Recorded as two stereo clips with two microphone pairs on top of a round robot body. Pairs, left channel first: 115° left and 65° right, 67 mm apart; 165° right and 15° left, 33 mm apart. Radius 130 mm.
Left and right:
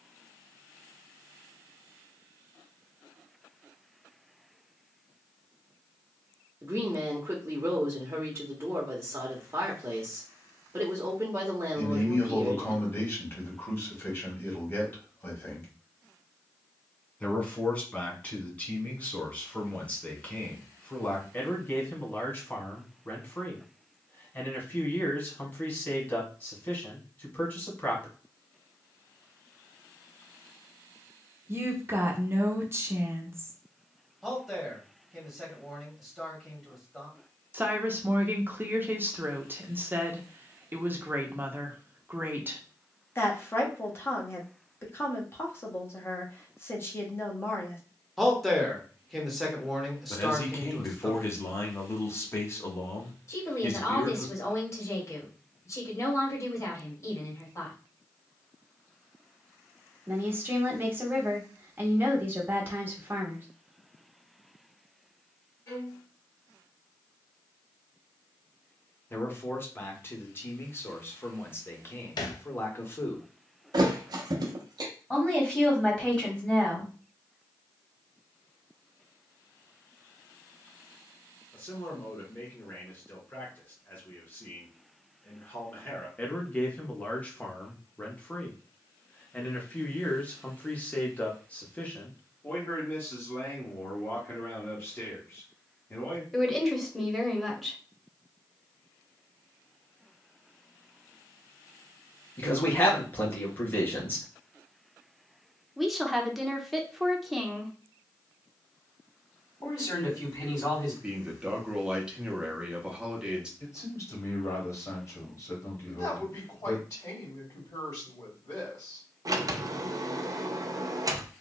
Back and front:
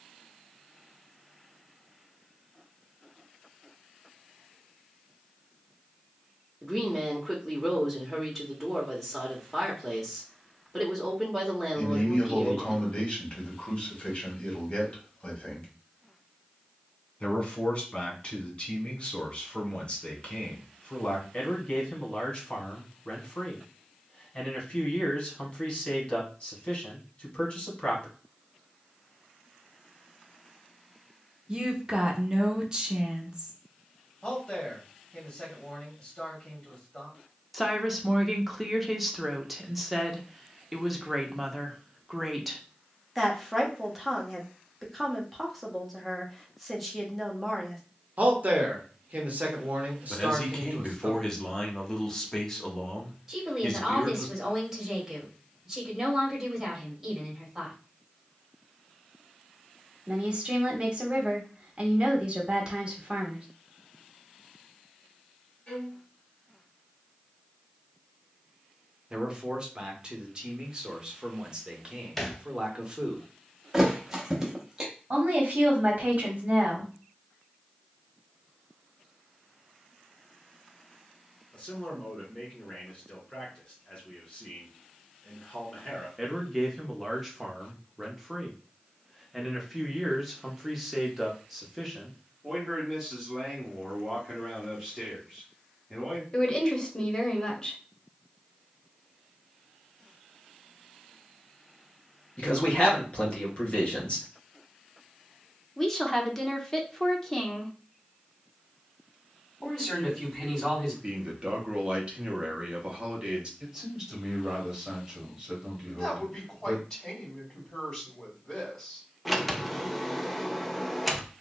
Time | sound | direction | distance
6.6 | a woman speaking | 80° right | 1.1 m
11.8 | a man speaking | 155° left | 2 m
17.2 | a man speaking | 170° left | 1.7 m
21.3 | a man speaking | 165° left | 1.9 m
31.5 | a woman speaking | 45° right | 1.1 m
34.2 | a man speaking | 170° right | 1.6 m
37.5 | a woman speaking | 80° right | 0.9 m
43.1 | a woman speaking | 125° left | 1.2 m
48.2 | a man speaking | 25° left | 1.1 m
50.1 | a man speaking | 145° left | 1.1 m
53.3 | a woman speaking | 110° left | 1.7 m
60.1 | a woman speaking | 30° right | 1.2 m
65.7 | a violin | 145° left | 2 m
69.1 | a man speaking | 85° left | 1.1 m
72.2 | a thud | 115° left | 0.5 m
73.7 | a thud | 55° right | 0.7 m
75.1 | a woman speaking | 45° left | 1.3 m
81.5 | a man speaking | 165° left | 2 m
86.2 | a man speaking | 130° left | 0.9 m
92.4 | a man speaking | 115° left | 1.4 m
96.3 | a woman speaking | 160° right | 1.2 m
102.4 | a man speaking | 165° left | 2 m
105.8 | a woman speaking | 155° right | 1.0 m
109.6 | a man speaking | 125° left | 2.5 m
111.0 | a man speaking | 5° right | 1.1 m
113.6 | a man speaking | 110° left | 1.7 m
115.9 | a woman speaking | 125° left | 2 m
119.2 | a sliding door | 75° right | 0.5 m